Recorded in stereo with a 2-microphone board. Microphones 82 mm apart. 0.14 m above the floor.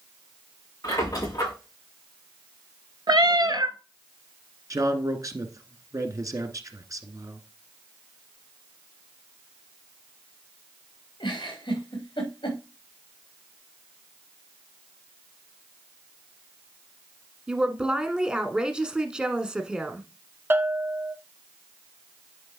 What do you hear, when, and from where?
0.8 s a squeak: 45° left (ahead or behind), 7 m
3.1 s a cat meowing: 60° right (ahead or behind), 0.9 m
4.7 s a man speaking: 45° right (ahead or behind), 1.7 m
11.2 s a giggle: 65° left (ahead or behind), 5 m
17.5 s a woman speaking: 10° right (ahead or behind), 1.1 m
20.5 s a bell: 25° right (ahead or behind), 1.0 m